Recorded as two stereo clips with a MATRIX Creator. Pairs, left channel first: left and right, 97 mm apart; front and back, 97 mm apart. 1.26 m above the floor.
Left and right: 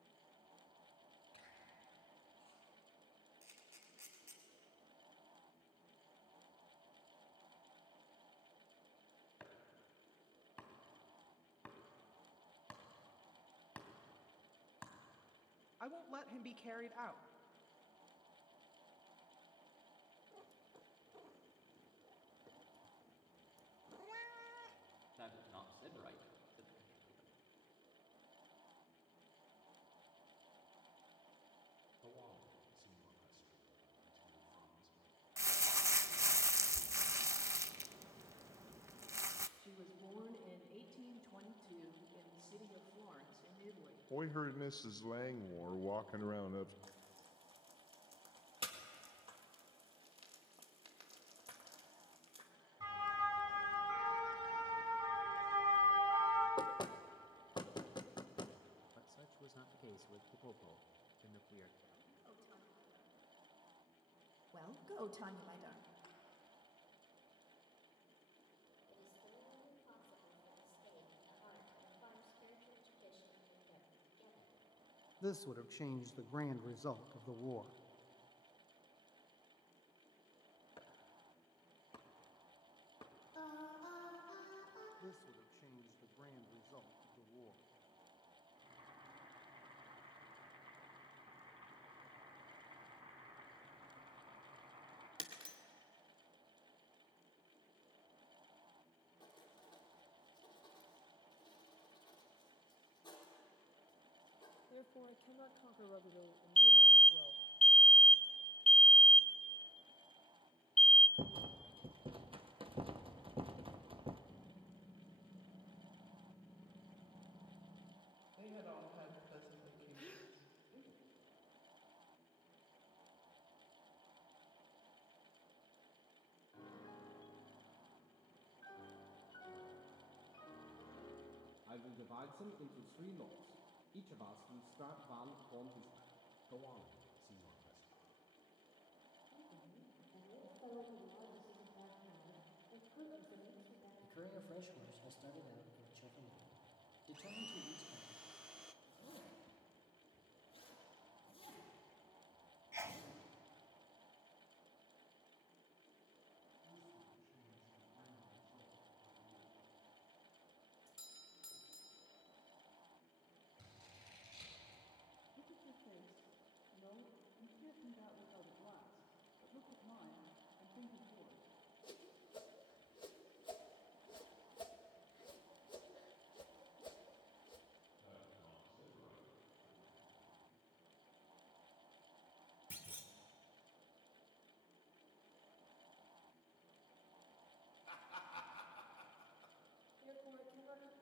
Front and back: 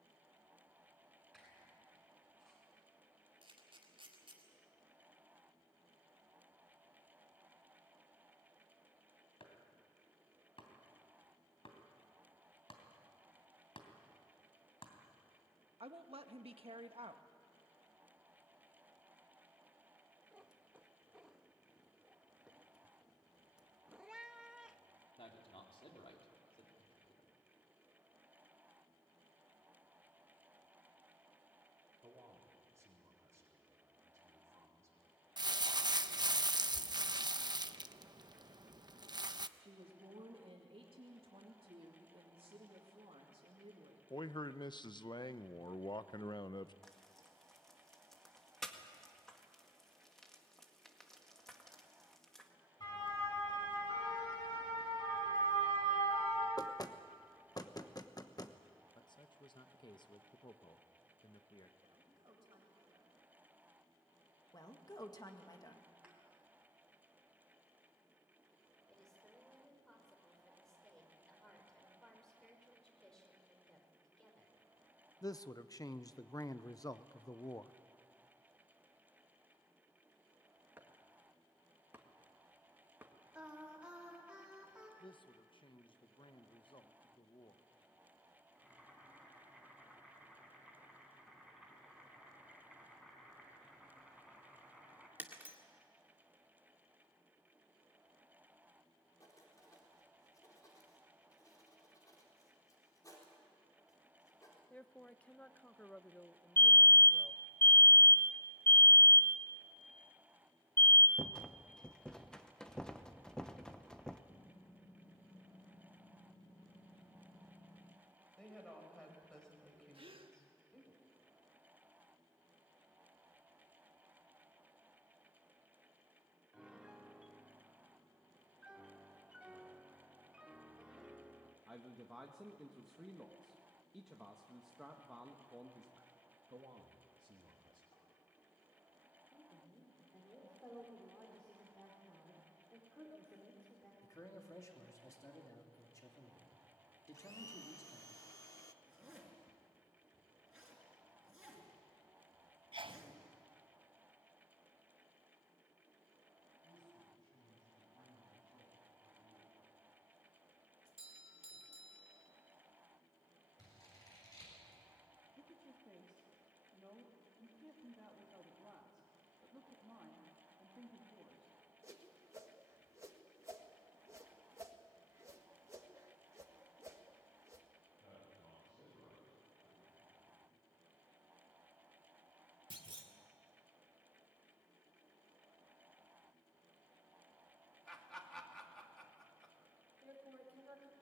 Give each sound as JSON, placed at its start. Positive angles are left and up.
{"t": 1.3, "sound": "a squeak", "azimuth_deg": 85, "distance_m": 9.5}
{"t": 3.4, "sound": "a camera shutter", "azimuth_deg": -150, "distance_m": 4.5}
{"t": 9.4, "sound": "chopping", "azimuth_deg": 15, "distance_m": 2.5}
{"t": 15.8, "sound": "a woman speaking", "azimuth_deg": -170, "distance_m": 1.2}
{"t": 20.3, "sound": "a cat meowing", "azimuth_deg": -105, "distance_m": 0.6}
{"t": 25.2, "sound": "a man speaking", "azimuth_deg": -20, "distance_m": 3.0}
{"t": 32.0, "sound": "a man speaking", "azimuth_deg": -120, "distance_m": 4.0}
{"t": 35.4, "sound": "crumpling", "azimuth_deg": -145, "distance_m": 0.6}
{"t": 39.6, "sound": "a woman speaking", "azimuth_deg": 175, "distance_m": 2.5}
{"t": 44.1, "sound": "a man speaking", "azimuth_deg": 40, "distance_m": 0.6}
{"t": 46.8, "sound": "frying", "azimuth_deg": -85, "distance_m": 1.8}
{"t": 52.8, "sound": "a siren", "azimuth_deg": -40, "distance_m": 9.0}
{"t": 56.6, "sound": "knocking", "azimuth_deg": 50, "distance_m": 1.0}
{"t": 59.0, "sound": "a man speaking", "azimuth_deg": 40, "distance_m": 0.8}
{"t": 61.8, "sound": "a woman speaking", "azimuth_deg": -125, "distance_m": 6.5}
{"t": 64.5, "sound": "a woman speaking", "azimuth_deg": -45, "distance_m": 1.9}
{"t": 66.0, "sound": "a thud", "azimuth_deg": 105, "distance_m": 3.0}
{"t": 68.9, "sound": "a woman speaking", "azimuth_deg": 85, "distance_m": 4.5}
{"t": 75.2, "sound": "a man speaking", "azimuth_deg": 45, "distance_m": 0.6}
{"t": 80.8, "sound": "chopping", "azimuth_deg": 110, "distance_m": 2.0}
{"t": 83.3, "sound": "singing", "azimuth_deg": 100, "distance_m": 3.5}
{"t": 85.0, "sound": "a man speaking", "azimuth_deg": 30, "distance_m": 1.1}
{"t": 88.5, "sound": "boiling", "azimuth_deg": -90, "distance_m": 3.5}
{"t": 95.2, "sound": "breaking glass", "azimuth_deg": -110, "distance_m": 1.8}
{"t": 99.2, "sound": "writing", "azimuth_deg": 55, "distance_m": 4.0}
{"t": 104.7, "sound": "a man speaking", "azimuth_deg": 80, "distance_m": 0.7}
{"t": 106.6, "sound": "a fire alarm", "azimuth_deg": 20, "distance_m": 0.9}
{"t": 111.2, "sound": "a rattle", "azimuth_deg": -80, "distance_m": 1.0}
{"t": 114.3, "sound": "typing on a keyboard", "azimuth_deg": 15, "distance_m": 0.9}
{"t": 118.4, "sound": "a woman speaking", "azimuth_deg": -80, "distance_m": 5.0}
{"t": 119.9, "sound": "a gasp", "azimuth_deg": 165, "distance_m": 1.2}
{"t": 126.5, "sound": "a piano", "azimuth_deg": 105, "distance_m": 1.1}
{"t": 131.7, "sound": "a man speaking", "azimuth_deg": -95, "distance_m": 1.4}
{"t": 136.5, "sound": "a man speaking", "azimuth_deg": 140, "distance_m": 1.4}
{"t": 137.9, "sound": "tapping", "azimuth_deg": 45, "distance_m": 8.0}
{"t": 139.3, "sound": "a woman speaking", "azimuth_deg": 75, "distance_m": 3.5}
{"t": 144.0, "sound": "a man speaking", "azimuth_deg": 55, "distance_m": 2.5}
{"t": 147.1, "sound": "a blender", "azimuth_deg": -15, "distance_m": 0.9}
{"t": 148.8, "sound": "a zipper", "azimuth_deg": 95, "distance_m": 5.5}
{"t": 152.7, "sound": "a sneeze", "azimuth_deg": -150, "distance_m": 0.5}
{"t": 156.6, "sound": "a man speaking", "azimuth_deg": -35, "distance_m": 9.0}
{"t": 160.9, "sound": "a doorbell", "azimuth_deg": -175, "distance_m": 3.5}
{"t": 163.6, "sound": "scissors", "azimuth_deg": -50, "distance_m": 8.0}
{"t": 165.4, "sound": "a woman speaking", "azimuth_deg": 100, "distance_m": 2.5}
{"t": 171.8, "sound": "a whoosh", "azimuth_deg": 125, "distance_m": 1.6}
{"t": 178.0, "sound": "a man speaking", "azimuth_deg": 55, "distance_m": 9.5}
{"t": 182.7, "sound": "a clunk", "azimuth_deg": -160, "distance_m": 1.9}
{"t": 187.9, "sound": "laughter", "azimuth_deg": 85, "distance_m": 3.0}
{"t": 190.0, "sound": "a man speaking", "azimuth_deg": -110, "distance_m": 4.5}